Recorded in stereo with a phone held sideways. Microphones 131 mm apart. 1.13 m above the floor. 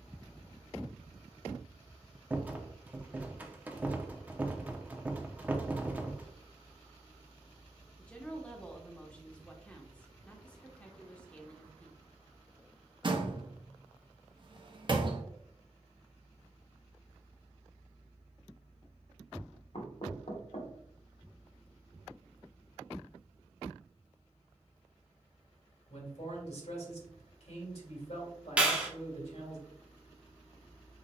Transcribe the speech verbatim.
General level of emotion is what counts, not the spectacular scaling of people. When foreign distresses came to be felt by us through the channels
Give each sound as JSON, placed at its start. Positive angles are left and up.
{"t": 2.3, "sound": "a rattle", "side_deg": -10, "distance_m": 0.6}
{"t": 8.0, "sound": "a woman speaking", "side_deg": 10, "distance_m": 1.0}
{"t": 13.0, "sound": "a door slam", "side_deg": -40, "distance_m": 0.7}
{"t": 19.7, "sound": "knocking", "side_deg": 60, "distance_m": 1.0}
{"t": 25.9, "sound": "a man speaking", "side_deg": 55, "distance_m": 2.0}
{"t": 28.6, "sound": "a clap", "side_deg": -10, "distance_m": 1.2}